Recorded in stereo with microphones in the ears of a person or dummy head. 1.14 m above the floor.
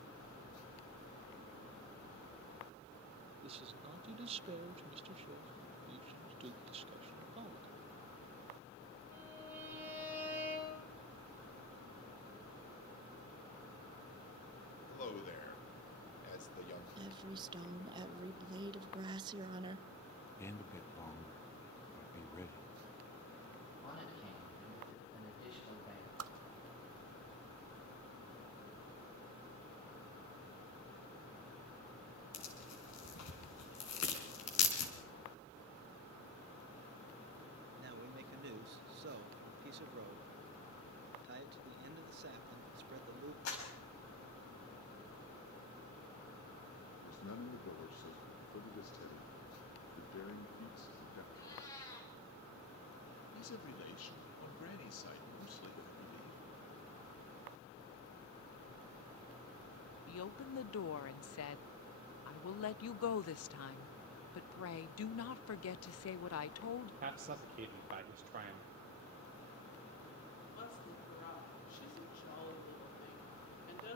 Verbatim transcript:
This is not to disparage Mister Schiff's contributions to the discussion of politics. Hello there, as the young... Every stone, every blade of grass, Your Honor. And a bit longer, but be ready. On it came, an additional bank. Now we make a noose, so, a piece of rope, tie it to the end of the sapling, spread the loop. As none in the village so footed as Teddy, the daring feats of the devil. He's a relation, on Granny's side mostly, I believe. He opened the door and said, I will let you go this time, but pray do not forget to say what I told you. Half suffocated by his triumph. Let's leave her out. She's a jolly little thing, and does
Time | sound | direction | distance
3.4 | a man speaking | 35° right (ahead or behind) | 0.8 m
9.1 | a violin | 10° right (ahead or behind) | 7.5 m
14.9 | a man speaking | 40° left (ahead or behind) | 2.5 m
17.0 | a woman speaking | 25° right (ahead or behind) | 1.2 m
20.4 | a man speaking | 15° left (ahead or behind) | 0.5 m
23.8 | a man speaking | 25° left (ahead or behind) | 7.5 m
26.2 | a whoosh | 80° right | 1.9 m
32.3 | tearing paper | 80° left | 5 m
37.8 | a man speaking | 60° right (ahead or behind) | 1.4 m
43.5 | a clap | 85° left | 5.5 m
47.0 | a man speaking | 70° left (ahead or behind) | 1.6 m
51.3 | a cat meowing | 20° left (ahead or behind) | 5 m
53.4 | a man speaking | 70° left (ahead or behind) | 1.7 m
60.1 | a woman speaking | 70° left (ahead or behind) | 0.5 m
67.0 | a man speaking | 40° right (ahead or behind) | 0.8 m
70.5 | a woman speaking | 45° left (ahead or behind) | 4 m